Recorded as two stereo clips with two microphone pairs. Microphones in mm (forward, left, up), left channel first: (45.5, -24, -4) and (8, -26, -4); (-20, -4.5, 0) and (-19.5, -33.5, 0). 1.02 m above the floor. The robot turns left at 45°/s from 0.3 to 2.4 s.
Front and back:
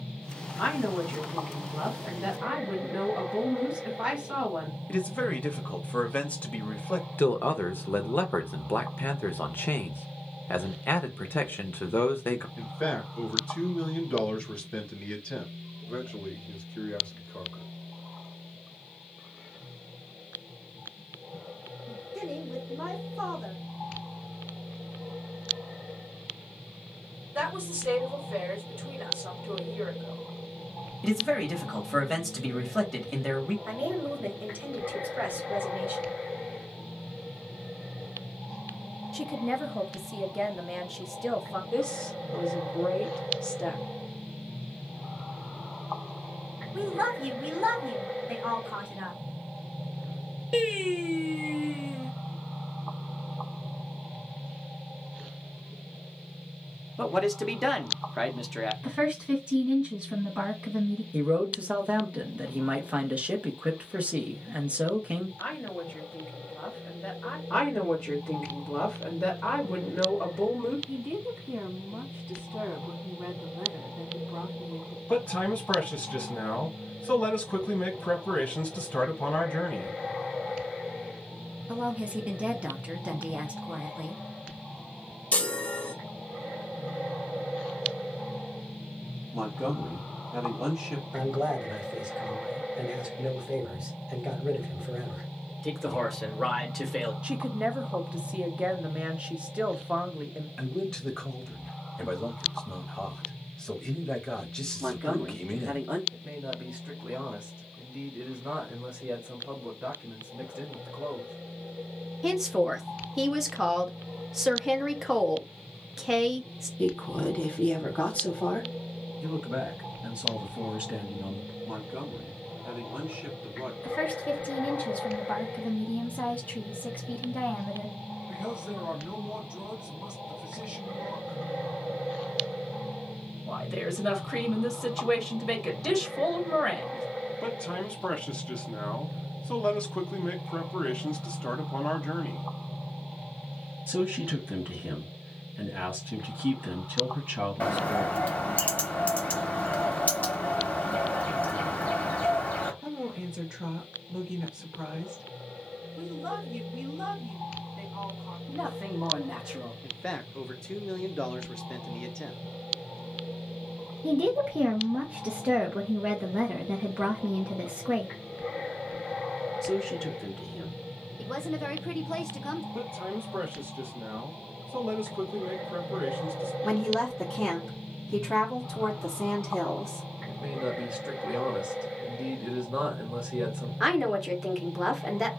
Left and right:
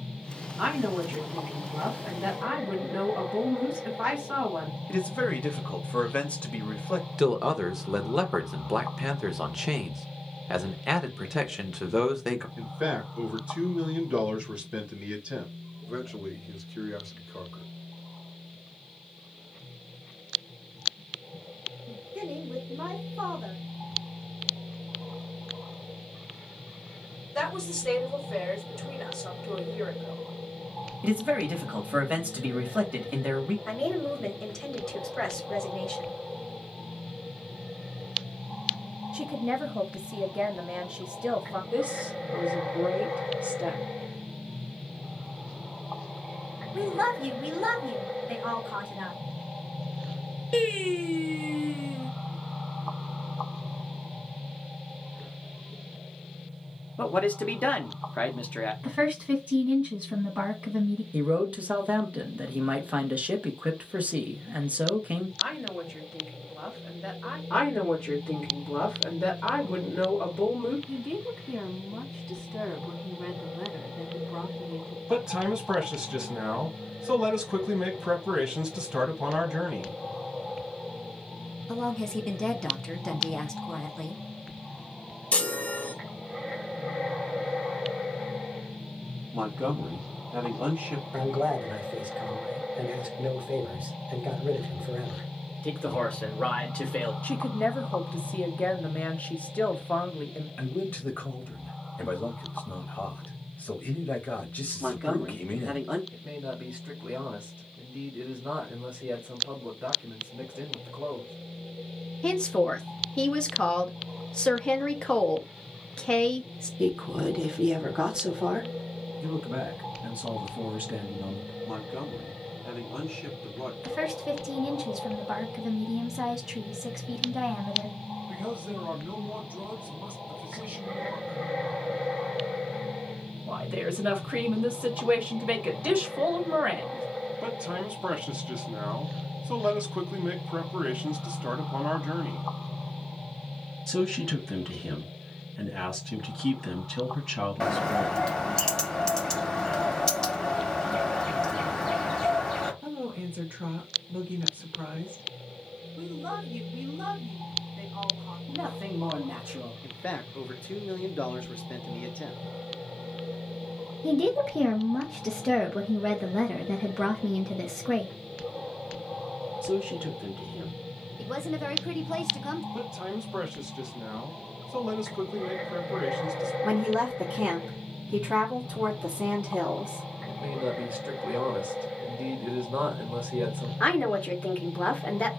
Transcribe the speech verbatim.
I know what you're thinking, Fluff, and that I wouldn't know a bull moose if I saw one. It is very difficult for events to be reflected. Still others led leopards and black panthers on chains as an added protection to those they... In fact, over two million dollars were spent in the attempt. Eventually, his curiosity conquered. Beginning with my father. That was the state of affairs between us up to a year ago. It is very difficult for events to be reflected in their re- I made a movement intended to express resignation. She could never hope to see again the man she still found. This was a great step. We love you, we love you, they all caught it up. But what is to be done? Cried Mister Acker. The first fifteen inches from the bark of a meteor. He rode to Southampton that he might find a ship equipped for sea, and so came... I know what you're thinking, Bluff, and that I... I know what you're thinking, Bluff, and that I wouldn't know a bull moose. He did appear much disturbed when he read the letter that he brought me into... But time is precious just now, so let us quickly make preparations to start upon our journey. How long has he been dead, Doctor? Dundee asked quietly. Montgomery, having unshipped... I'm glad that I faced Conway and asked no favors and got rid of him forever. Take the horse and ride to fail. She could never hope to see again the man she still fondly... Im- I went to the cauldron, and by luck it was not hot. So in it I got just as Montgomery, the came in. Having un- it may not be strictly honest. Indeed, it is not unless he had some public documents mixed in with the clothes. Henceforth, he was called Sir Henry Cole, K. It could if he ever got so far. He looked back and saw the four standing on Montgomery, having unshipped the rudder. The first fifteen inches from the bark of a medium-sized tree, six feet in diameter. Because there are no more drugs, must the physician walk? Why, there's enough cream in this situation to make a dish full of meringue. But time is precious just now, so let us quickly make preparations to start upon our journey. So she took them to him, and asked him to keep them till her child was born. Hello, answered Trot, looking up surprised. We love you, we love you, they all called. Nothing more natural. In fact, over two million dollars were spent in the attempt. He did appear much disturbed when he read the letter that had brought me into this scrape. So she took them to him. It wasn't a very pretty place to come to. But time's precious just now. So let us quickly make preparations to... When he left the camp, he traveled toward the sand hills. It may not be strictly honest. Indeed, it is not unless he had some... I know what you're thinking, Bluff, and that...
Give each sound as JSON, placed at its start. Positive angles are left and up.
{"t": 0.6, "sound": "a woman speaking", "azimuth_deg": -35, "distance_m": 1.6}
{"t": 4.9, "sound": "a man speaking", "azimuth_deg": 50, "distance_m": 0.7}
{"t": 7.2, "sound": "a man speaking", "azimuth_deg": -15, "distance_m": 0.6}
{"t": 12.6, "sound": "a man speaking", "azimuth_deg": -50, "distance_m": 1.2}
{"t": 15.9, "sound": "a man speaking", "azimuth_deg": 0, "distance_m": 0.9}
{"t": 21.9, "sound": "a woman speaking", "azimuth_deg": -90, "distance_m": 0.9}
{"t": 27.4, "sound": "a woman speaking", "azimuth_deg": 155, "distance_m": 1.3}
{"t": 31.0, "sound": "a man speaking", "azimuth_deg": -80, "distance_m": 1.1}
{"t": 33.7, "sound": "a woman speaking", "azimuth_deg": 160, "distance_m": 1.3}
{"t": 39.1, "sound": "a woman speaking", "azimuth_deg": -80, "distance_m": 0.6}
{"t": 41.7, "sound": "a woman speaking", "azimuth_deg": -60, "distance_m": 0.8}
{"t": 46.7, "sound": "a woman speaking", "azimuth_deg": -125, "distance_m": 1.3}
{"t": 50.5, "sound": "singing", "azimuth_deg": 130, "distance_m": 0.6}
{"t": 57.0, "sound": "a man speaking", "azimuth_deg": 90, "distance_m": 0.6}
{"t": 58.8, "sound": "a woman speaking", "azimuth_deg": -120, "distance_m": 1.6}
{"t": 61.1, "sound": "a man speaking", "azimuth_deg": -125, "distance_m": 0.7}
{"t": 65.4, "sound": "a woman speaking", "azimuth_deg": -25, "distance_m": 1.0}
{"t": 67.5, "sound": "a woman speaking", "azimuth_deg": 55, "distance_m": 0.8}
{"t": 70.9, "sound": "a woman speaking", "azimuth_deg": 170, "distance_m": 1.4}
{"t": 75.1, "sound": "a man speaking", "azimuth_deg": -40, "distance_m": 1.3}
{"t": 81.7, "sound": "a woman speaking", "azimuth_deg": 155, "distance_m": 0.7}
{"t": 85.3, "sound": "a chime", "azimuth_deg": 50, "distance_m": 0.6}
{"t": 89.3, "sound": "a man speaking", "azimuth_deg": -100, "distance_m": 0.8}
{"t": 91.1, "sound": "a man speaking", "azimuth_deg": -115, "distance_m": 1.4}
{"t": 95.6, "sound": "a man speaking", "azimuth_deg": 85, "distance_m": 1.0}
{"t": 97.2, "sound": "a woman speaking", "azimuth_deg": 125, "distance_m": 0.6}
{"t": 100.6, "sound": "a man speaking", "azimuth_deg": 75, "distance_m": 1.0}
{"t": 104.8, "sound": "a man speaking", "azimuth_deg": -155, "distance_m": 1.1}
{"t": 106.1, "sound": "a man speaking", "azimuth_deg": -125, "distance_m": 1.4}
{"t": 112.2, "sound": "a woman speaking", "azimuth_deg": 110, "distance_m": 0.6}
{"t": 116.8, "sound": "a woman speaking", "azimuth_deg": -35, "distance_m": 1.1}
{"t": 119.2, "sound": "a man speaking", "azimuth_deg": -120, "distance_m": 1.4}
{"t": 121.6, "sound": "a man speaking", "azimuth_deg": 175, "distance_m": 1.3}
{"t": 123.8, "sound": "a woman speaking", "azimuth_deg": -20, "distance_m": 1.0}
{"t": 128.3, "sound": "a man speaking", "azimuth_deg": -115, "distance_m": 1.5}
{"t": 133.5, "sound": "a woman speaking", "azimuth_deg": -80, "distance_m": 1.0}
{"t": 137.4, "sound": "a man speaking", "azimuth_deg": -55, "distance_m": 0.7}
{"t": 143.9, "sound": "a man speaking", "azimuth_deg": 165, "distance_m": 1.5}
{"t": 147.6, "sound": "a bird", "azimuth_deg": 25, "distance_m": 0.8}
{"t": 152.8, "sound": "a woman speaking", "azimuth_deg": -105, "distance_m": 1.0}
{"t": 156.0, "sound": "a woman speaking", "azimuth_deg": -125, "distance_m": 1.4}
{"t": 158.5, "sound": "a man speaking", "azimuth_deg": -110, "distance_m": 0.8}
{"t": 159.8, "sound": "a man speaking", "azimuth_deg": 65, "distance_m": 0.5}
{"t": 164.0, "sound": "a woman speaking", "azimuth_deg": 160, "distance_m": 0.6}
{"t": 169.6, "sound": "a man speaking", "azimuth_deg": -85, "distance_m": 0.8}
{"t": 171.2, "sound": "a woman speaking", "azimuth_deg": 40, "distance_m": 0.6}
{"t": 172.7, "sound": "a man speaking", "azimuth_deg": -155, "distance_m": 0.6}
{"t": 176.6, "sound": "a woman speaking", "azimuth_deg": -65, "distance_m": 0.9}
{"t": 180.3, "sound": "a man speaking", "azimuth_deg": -115, "distance_m": 1.2}
{"t": 183.8, "sound": "a woman speaking", "azimuth_deg": 100, "distance_m": 0.8}